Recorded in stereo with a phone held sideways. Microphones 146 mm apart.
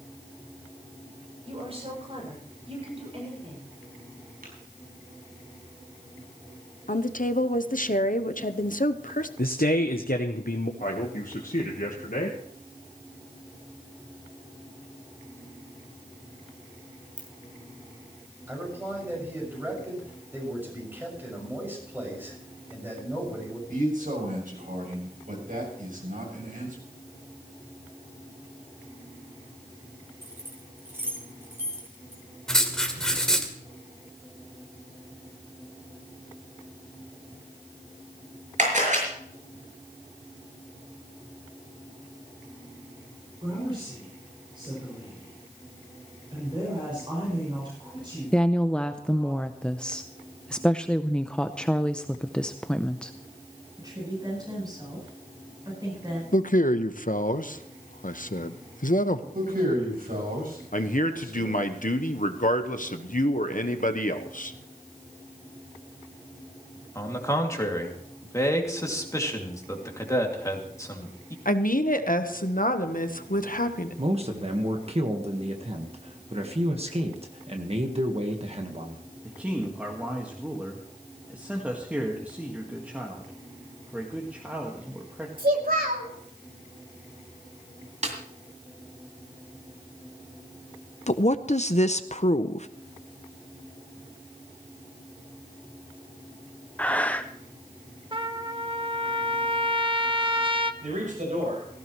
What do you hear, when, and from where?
1.4 s a woman speaking: 45° right (ahead or behind), 6.5 m
4.4 s tapping: 80° right, 5.5 m
6.9 s a woman speaking: 65° left (ahead or behind), 0.8 m
9.4 s a man speaking: 85° left, 0.9 m
10.8 s a man speaking: 65° left (ahead or behind), 1.3 m
17.2 s a ringtone: 60° right (ahead or behind), 4.5 m
18.5 s a man speaking: 15° right (ahead or behind), 6.5 m
23.7 s a man speaking: 65° right (ahead or behind), 7.5 m
30.2 s keys jangling: 15° right (ahead or behind), 4 m
32.5 s writing: 5° left (ahead or behind), 2.0 m
38.6 s a camera shutter: 55° right (ahead or behind), 6 m
43.4 s a woman speaking: 30° right (ahead or behind), 6.5 m
48.3 s a woman speaking: 5° left (ahead or behind), 0.6 m
53.8 s a woman speaking: 25° right (ahead or behind), 9.5 m
56.3 s a man speaking: 65° left (ahead or behind), 0.9 m
59.3 s a man speaking: 80° right, 7 m
60.7 s a man speaking: 65° left (ahead or behind), 1.0 m
67.0 s a man speaking: 20° left (ahead or behind), 2.5 m
71.5 s a woman speaking: 70° left (ahead or behind), 1.2 m
74.0 s a man speaking: 45° right (ahead or behind), 1.5 m
79.2 s a man speaking: 10° right (ahead or behind), 1.8 m
85.4 s a child speaking: 80° right, 3 m
88.0 s a snare drum: 50° right (ahead or behind), 2.5 m
91.1 s a woman speaking: 50° left (ahead or behind), 0.5 m
96.8 s breathing: 10° left (ahead or behind), 0.9 m
98.1 s a trumpet: 35° right (ahead or behind), 0.9 m
100.8 s a man speaking: 60° right (ahead or behind), 6.5 m